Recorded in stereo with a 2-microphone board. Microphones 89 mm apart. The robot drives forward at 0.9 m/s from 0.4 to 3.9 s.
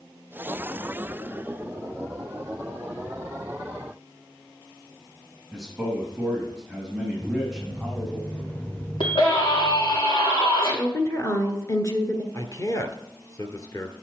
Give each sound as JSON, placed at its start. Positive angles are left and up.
{"t": 5.5, "sound": "a man speaking", "side_deg": 5, "distance_m": 4.5}
{"t": 7.2, "sound": "footsteps", "side_deg": 5, "distance_m": 2.5}
{"t": 9.0, "sound": "a scream", "side_deg": 75, "distance_m": 6.0}
{"t": 10.6, "sound": "a woman speaking", "side_deg": 30, "distance_m": 1.5}
{"t": 12.3, "sound": "a man speaking", "side_deg": 40, "distance_m": 1.6}